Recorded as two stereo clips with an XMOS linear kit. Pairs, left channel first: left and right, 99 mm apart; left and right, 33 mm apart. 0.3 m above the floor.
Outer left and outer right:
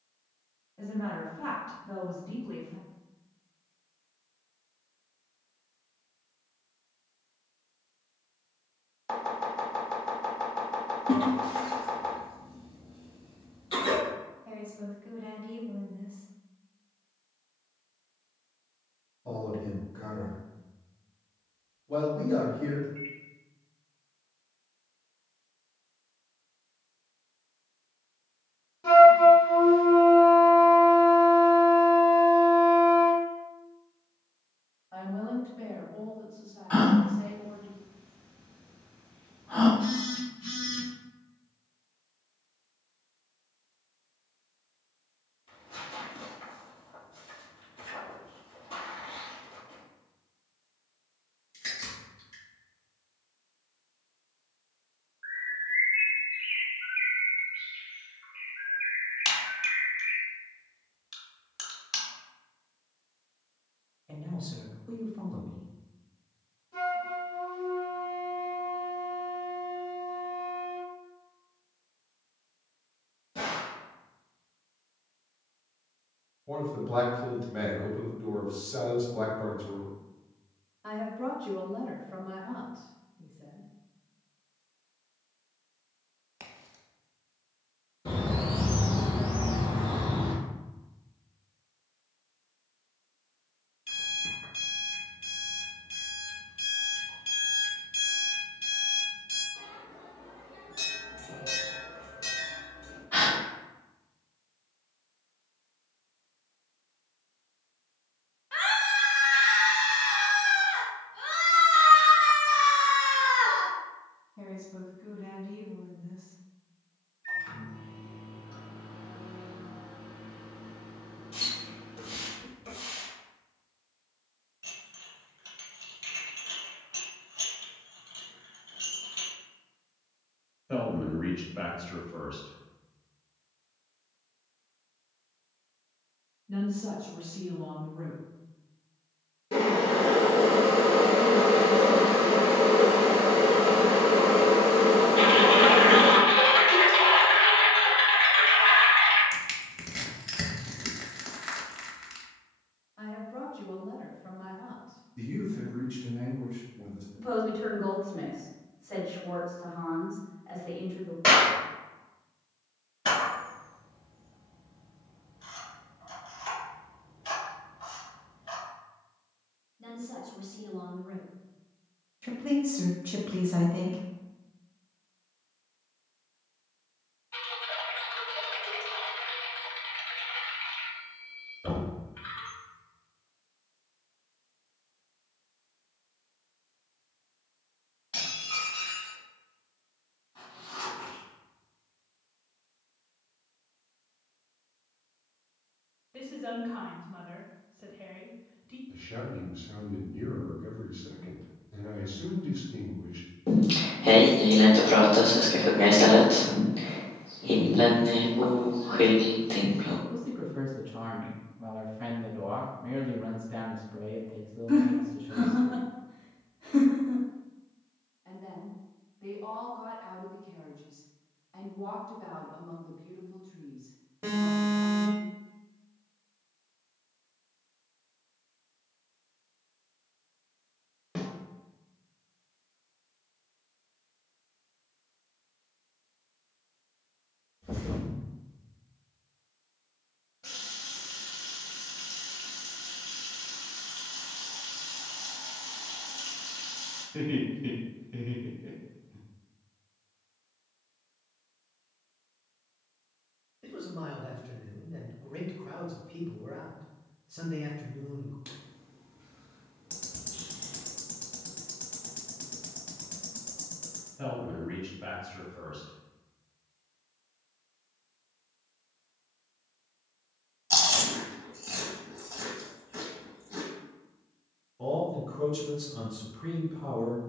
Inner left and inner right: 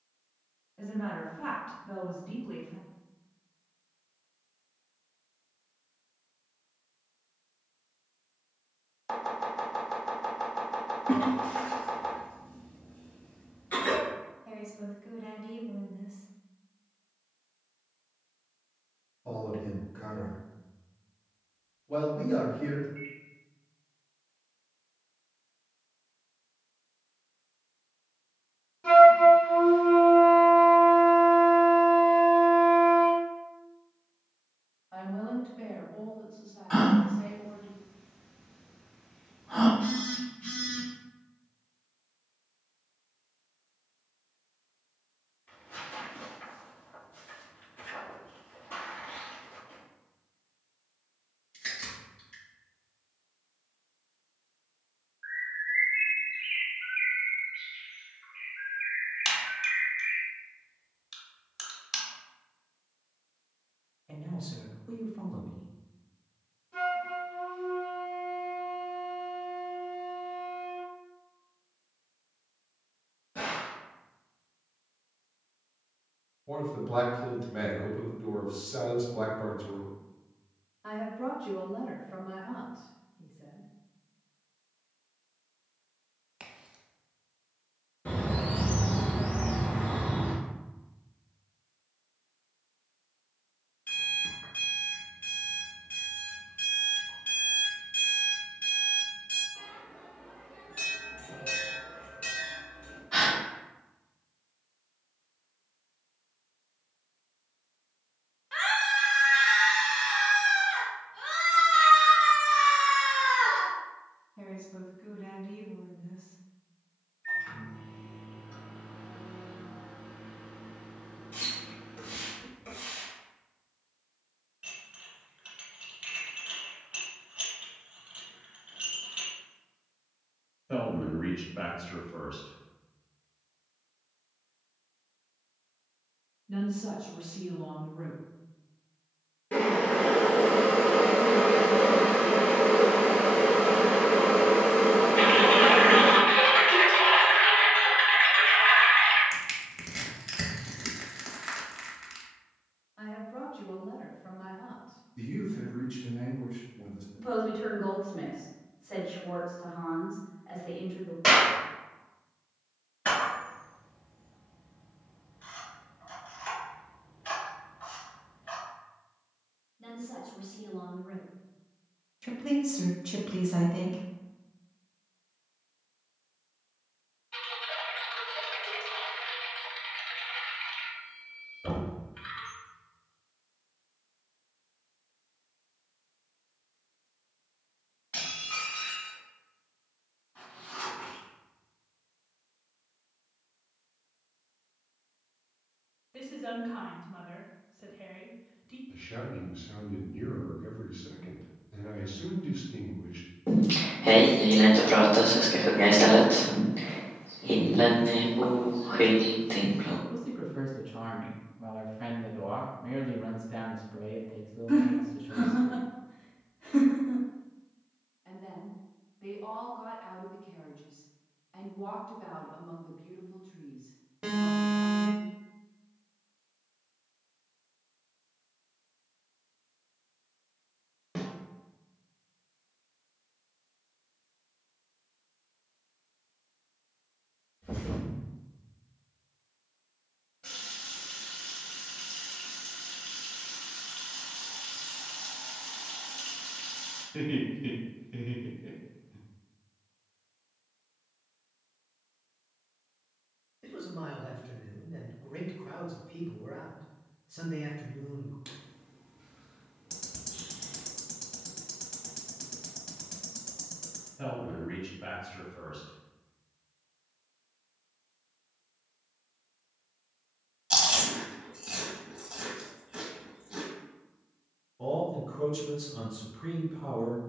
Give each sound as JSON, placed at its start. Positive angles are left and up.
{"t": 0.8, "sound": "a woman speaking", "side_deg": 40, "distance_m": 1.3}
{"t": 9.1, "sound": "chopping", "side_deg": 10, "distance_m": 0.9}
{"t": 11.1, "sound": "a toilet flushing", "side_deg": 75, "distance_m": 1.0}
{"t": 14.4, "sound": "a woman speaking", "side_deg": -20, "distance_m": 1.1}
{"t": 19.2, "sound": "a man speaking", "side_deg": 45, "distance_m": 1.9}
{"t": 22.9, "sound": "a microwave", "side_deg": 20, "distance_m": 1.3}
{"t": 28.8, "sound": "a flute", "side_deg": 40, "distance_m": 0.9}
{"t": 34.9, "sound": "a woman speaking", "side_deg": 30, "distance_m": 1.7}
{"t": 36.7, "sound": "a gasp", "side_deg": 15, "distance_m": 1.0}
{"t": 39.8, "sound": "a phone buzzing", "side_deg": 55, "distance_m": 1.2}
{"t": 45.5, "sound": "tearing paper", "side_deg": 80, "distance_m": 1.5}
{"t": 51.5, "sound": "a crack", "side_deg": 35, "distance_m": 1.7}
{"t": 55.2, "sound": "a bird", "side_deg": -20, "distance_m": 0.6}
{"t": 59.2, "sound": "a crack", "side_deg": -5, "distance_m": 0.9}
{"t": 64.1, "sound": "a man speaking", "side_deg": -15, "distance_m": 1.0}
{"t": 66.7, "sound": "a flute", "side_deg": 45, "distance_m": 1.6}
{"t": 73.3, "sound": "a gunshot", "side_deg": 65, "distance_m": 2.0}
{"t": 76.5, "sound": "a man speaking", "side_deg": 0, "distance_m": 1.3}
{"t": 80.8, "sound": "a woman speaking", "side_deg": 0, "distance_m": 1.1}
{"t": 86.4, "sound": "a crack", "side_deg": -25, "distance_m": 0.5}
{"t": 88.0, "sound": "a bird", "side_deg": 65, "distance_m": 1.3}
{"t": 93.9, "sound": "an alarm clock", "side_deg": 75, "distance_m": 0.9}
{"t": 99.5, "sound": "a bell", "side_deg": 45, "distance_m": 1.4}
{"t": 103.1, "sound": "a gasp", "side_deg": 20, "distance_m": 0.9}
{"t": 108.5, "sound": "a scream", "side_deg": 15, "distance_m": 1.2}
{"t": 114.4, "sound": "a woman speaking", "side_deg": 45, "distance_m": 1.7}
{"t": 117.2, "sound": "a microwave", "side_deg": 55, "distance_m": 1.3}
{"t": 121.3, "sound": "a splash", "side_deg": 80, "distance_m": 1.9}
{"t": 124.6, "sound": "dishes clattering", "side_deg": -35, "distance_m": 1.1}
{"t": 130.7, "sound": "a man speaking", "side_deg": 5, "distance_m": 0.9}
{"t": 136.5, "sound": "a woman speaking", "side_deg": -20, "distance_m": 1.4}
{"t": 139.5, "sound": "boiling", "side_deg": 70, "distance_m": 1.4}
{"t": 145.2, "sound": "typing on a keyboard", "side_deg": 60, "distance_m": 1.0}
{"t": 149.3, "sound": "crushing", "side_deg": 0, "distance_m": 0.7}
{"t": 153.0, "sound": "a woman speaking", "side_deg": 35, "distance_m": 1.1}
{"t": 155.2, "sound": "a man speaking", "side_deg": -10, "distance_m": 1.2}
{"t": 157.1, "sound": "a woman speaking", "side_deg": 25, "distance_m": 1.8}
{"t": 161.2, "sound": "a clap", "side_deg": 10, "distance_m": 1.3}
{"t": 163.1, "sound": "a camera shutter", "side_deg": 55, "distance_m": 1.5}
{"t": 169.8, "sound": "a woman speaking", "side_deg": 35, "distance_m": 1.4}
{"t": 172.2, "sound": "a woman speaking", "side_deg": -20, "distance_m": 0.9}
{"t": 177.3, "sound": "typing on a keyboard", "side_deg": 25, "distance_m": 0.6}
{"t": 181.6, "sound": "knocking", "side_deg": 10, "distance_m": 0.5}
{"t": 188.1, "sound": "dishes clattering", "side_deg": 65, "distance_m": 1.8}
{"t": 190.3, "sound": "a zipper", "side_deg": 55, "distance_m": 1.7}
{"t": 196.1, "sound": "a woman speaking", "side_deg": -15, "distance_m": 0.9}
{"t": 198.9, "sound": "a man speaking", "side_deg": 40, "distance_m": 1.8}
{"t": 203.5, "sound": "singing", "side_deg": 80, "distance_m": 1.6}
{"t": 210.1, "sound": "a man speaking", "side_deg": -20, "distance_m": 1.4}
{"t": 214.7, "sound": "laughter", "side_deg": 45, "distance_m": 1.8}
{"t": 218.2, "sound": "a woman speaking", "side_deg": 35, "distance_m": 1.4}
{"t": 224.2, "sound": "an alarm", "side_deg": -25, "distance_m": 0.6}
{"t": 231.2, "sound": "a snare drum", "side_deg": -5, "distance_m": 0.5}
{"t": 237.6, "sound": "a thud", "side_deg": 70, "distance_m": 1.8}
{"t": 240.4, "sound": "a running tap", "side_deg": 35, "distance_m": 0.8}
{"t": 247.1, "sound": "laughter", "side_deg": -20, "distance_m": 1.0}
{"t": 253.6, "sound": "a man speaking", "side_deg": -5, "distance_m": 1.0}
{"t": 258.4, "sound": "writing", "side_deg": -15, "distance_m": 1.2}
{"t": 259.9, "sound": "ticking", "side_deg": 20, "distance_m": 0.6}
{"t": 264.2, "sound": "a man speaking", "side_deg": -5, "distance_m": 1.4}
{"t": 270.7, "sound": "chewing", "side_deg": -25, "distance_m": 0.8}
{"t": 274.8, "sound": "a man speaking", "side_deg": 0, "distance_m": 1.3}